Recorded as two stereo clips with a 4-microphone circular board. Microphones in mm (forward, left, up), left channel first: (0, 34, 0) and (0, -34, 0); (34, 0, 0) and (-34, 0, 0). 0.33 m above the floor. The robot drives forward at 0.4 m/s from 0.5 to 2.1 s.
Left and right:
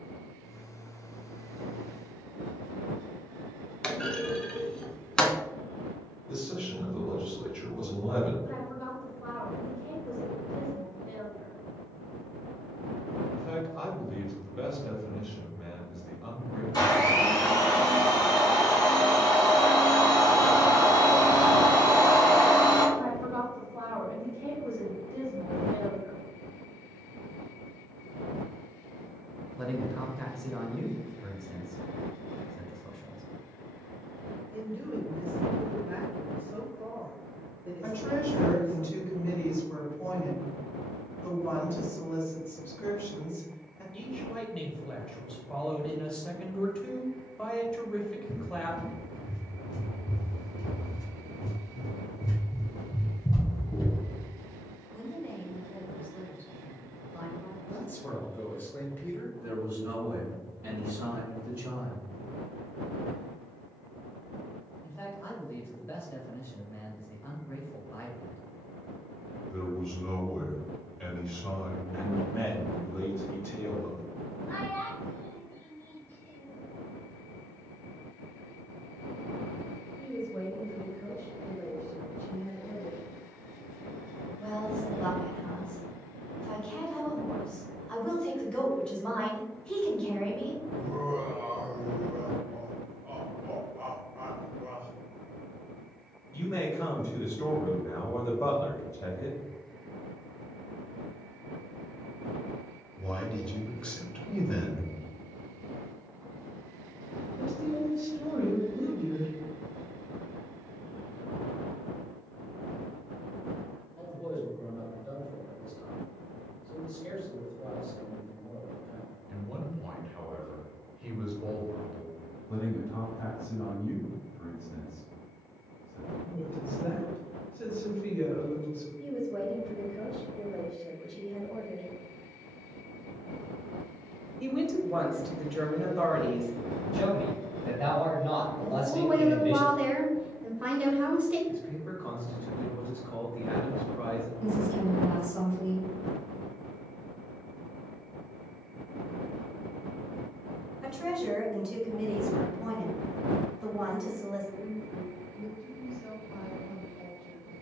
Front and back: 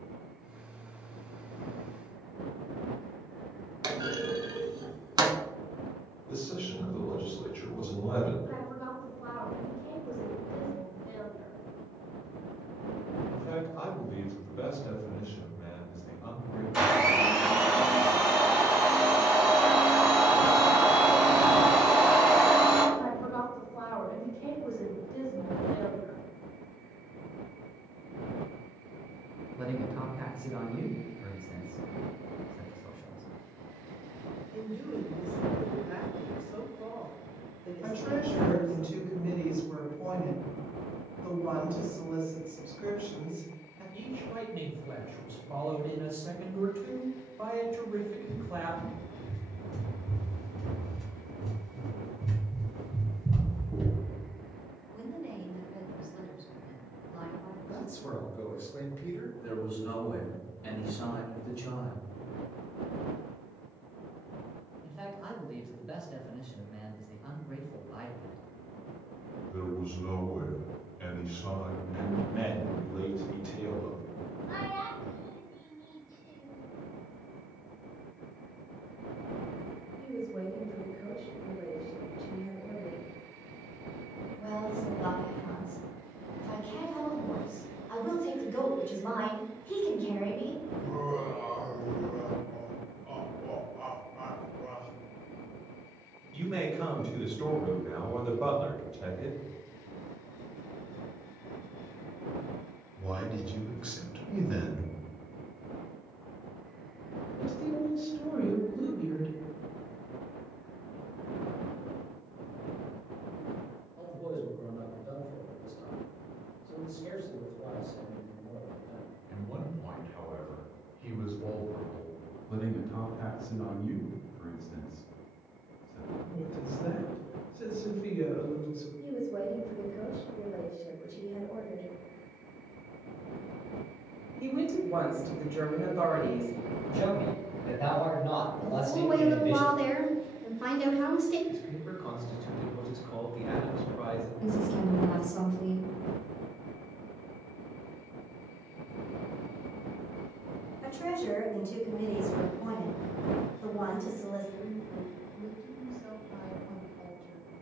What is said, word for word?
The session of the legislature was enlivened. But I forgot the flour, and the cake was a dismal failure. In fact, I believe that the best definition of man is the ungrateful. But I forgot the flour, and the cake was a dismal failure. Letting a top hat sit on you, for instance, said the socialist. In doing this, he put the vacuum so far that a treasurer and two committees were appointed. The one to solicit subscriptions. Each lightning flash was followed in a second or two by a terrific clap. When the name of Hitler's letters appeared, Lionheart... That's where I'll go, exclaimed Peter. There was nowhere any sign of the child. In fact, I believe that the best definition of man is the ungrateful biped. There was nowhere any sign. And men relate a tale of it. I actually need to. He was waiting for the coach to be ready to which he had ordered. Well, said Lucky Hans, if I can't have a horse, I will take the goat which is mine. He can carry me. You may come to the storeroom now, or the butler can check it. Why did you accept me then? It's the old story of Bluebeard. All the boys were grown up and done for at this time, so it was scarcely worthwhile saying anything more about that. At one point, however, he was vulnerable. Letting a top hat sit on you, for instance. What is that? Said Sophia a little so. He was waiting for the coach to be ladyship, which he had ordered. He went at once to the German authorities. Show me that thou art not molesting. Go away a little while there and find out how mistaken. His paper constituted what is called the Adams Prize. Missus Kennedy laughed softly. A treasurer and two committees were appointed. The one to solicit.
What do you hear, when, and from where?
3.8 s a clunk: 170° left, 0.6 m
6.3 s a man speaking: 30° right, 1.6 m
8.4 s a woman speaking: 35° left, 1.3 m
13.3 s a man speaking: straight ahead, 1.2 m
16.7 s a blender: 100° left, 1.8 m
22.9 s a woman speaking: 45° right, 1.5 m
29.6 s a man speaking: 165° left, 0.8 m
34.5 s a woman speaking: 120° right, 1.0 m
37.8 s a woman speaking: 125° left, 1.6 m
43.9 s a man speaking: 160° left, 0.9 m
48.3 s a cupboard door: 90° left, 1.1 m
54.9 s a woman speaking: 125° left, 1.2 m
57.7 s a man speaking: 40° left, 1.3 m
59.4 s a man speaking: 40° right, 1.7 m
64.8 s a man speaking: 105° left, 1.0 m
69.5 s a man speaking: 20° left, 1.4 m
71.9 s a man speaking: 105° left, 1.8 m
74.5 s a child speaking: 25° left, 2.0 m
80.0 s a woman speaking: 85° left, 1.5 m
84.4 s a woman speaking: 25° left, 1.2 m
90.7 s laughter: 115° right, 1.1 m
96.3 s a man speaking: 100° left, 1.4 m
103.0 s a man speaking: 140° left, 0.8 m
107.4 s a woman speaking: 80° right, 1.4 m
114.0 s a man speaking: 165° left, 1.7 m
119.3 s a man speaking: 160° right, 0.9 m
122.5 s a man speaking: 80° left, 1.8 m
126.2 s a woman speaking: 45° left, 1.1 m
129.0 s a woman speaking: 175° left, 1.4 m
134.4 s a woman speaking: 170° right, 1.1 m
136.9 s a man speaking: 5° right, 1.9 m
138.6 s a woman speaking: 105° right, 0.9 m
141.5 s a man speaking: 70° left, 1.1 m
144.4 s a woman speaking: 75° left, 1.4 m
150.8 s a woman speaking: 15° right, 1.1 m
154.6 s a woman speaking: 140° left, 1.1 m